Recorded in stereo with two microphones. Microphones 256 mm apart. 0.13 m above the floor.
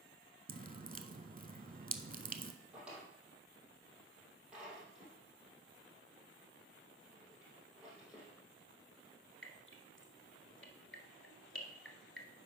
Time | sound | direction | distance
0.5 | dripping | 35° right (ahead or behind) | 0.5 m
2.7 | a drawer | 5° right (ahead or behind) | 3 m
9.4 | dripping | 55° left (ahead or behind) | 1.2 m